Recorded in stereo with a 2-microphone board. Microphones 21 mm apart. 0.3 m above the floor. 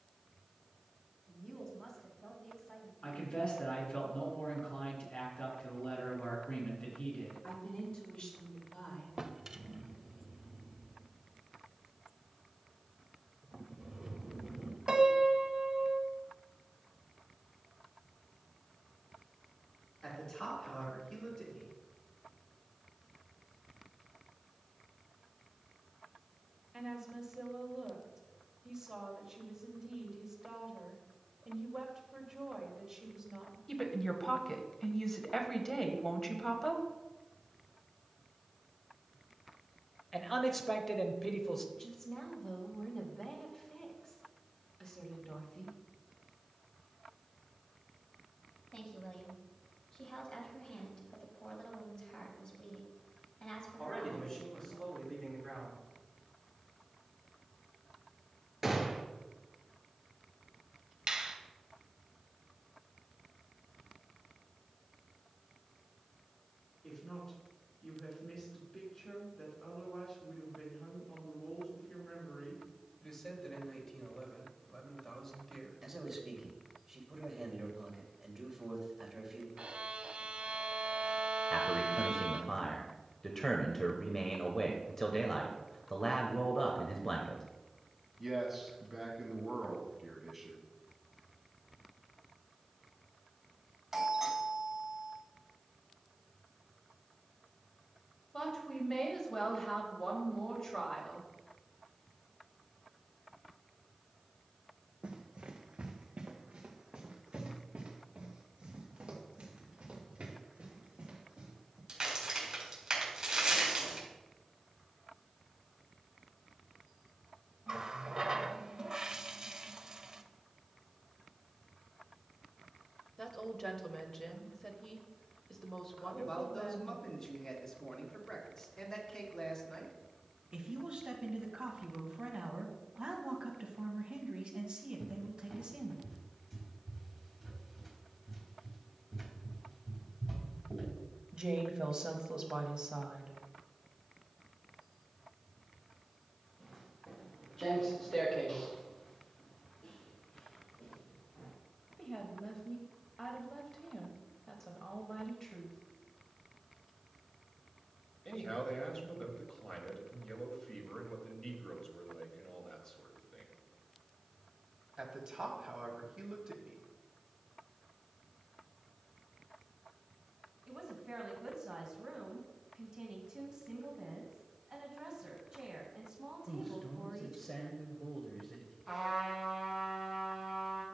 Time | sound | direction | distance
1.3 | a woman speaking | 30° left (ahead or behind) | 2.5 m
3.0 | a man speaking | 70° left (ahead or behind) | 3.5 m
7.4 | a woman speaking | 60° left (ahead or behind) | 4 m
9.2 | a drawer | 25° right (ahead or behind) | 0.6 m
14.9 | a piano | 45° right (ahead or behind) | 1.1 m
20.0 | a man speaking | 35° left (ahead or behind) | 3.5 m
26.7 | a woman speaking | 20° right (ahead or behind) | 1.5 m
33.7 | a woman speaking | 15° left (ahead or behind) | 1.2 m
40.1 | a man speaking | 15° left (ahead or behind) | 0.9 m
41.8 | a woman speaking | 35° left (ahead or behind) | 2 m
48.7 | a woman speaking | 50° left (ahead or behind) | 1.5 m
53.8 | a man speaking | 30° left (ahead or behind) | 4 m
58.6 | a gunshot | 10° right (ahead or behind) | 1.9 m
61.1 | a finger snap | 40° right (ahead or behind) | 0.9 m
66.8 | a woman speaking | 30° left (ahead or behind) | 4 m
73.0 | a man speaking | 25° left (ahead or behind) | 1.6 m
75.8 | a man speaking | 15° right (ahead or behind) | 1.6 m
79.6 | a violin | 65° right (ahead or behind) | 0.5 m
81.5 | a man speaking | 20° left (ahead or behind) | 0.9 m
88.2 | a man speaking | centre (ahead or behind) | 2 m
93.9 | a doorbell | 15° right (ahead or behind) | 2.5 m
98.3 | a woman speaking | 30° left (ahead or behind) | 1.8 m
105.0 | running footsteps | 80° right | 1.2 m
111.9 | a crack | 25° right (ahead or behind) | 3.5 m
117.7 | a running tap | 30° right (ahead or behind) | 0.6 m
123.2 | a woman speaking | 20° left (ahead or behind) | 1.0 m
126.0 | a man speaking | 30° left (ahead or behind) | 2.5 m
130.5 | a man speaking | 55° right (ahead or behind) | 1.8 m
135.0 | a cupboard door | 10° left (ahead or behind) | 2 m
141.3 | a woman speaking | 45° right (ahead or behind) | 1.4 m
146.6 | footsteps | 10° left (ahead or behind) | 4 m
151.9 | a woman speaking | 25° left (ahead or behind) | 1.0 m
158.2 | a man speaking | 40° left (ahead or behind) | 1.6 m
165.0 | a man speaking | 35° right (ahead or behind) | 1.8 m
170.7 | a woman speaking | 40° right (ahead or behind) | 1.9 m
176.5 | a man speaking | 20° left (ahead or behind) | 1.1 m
178.9 | a trumpet | 10° left (ahead or behind) | 2.5 m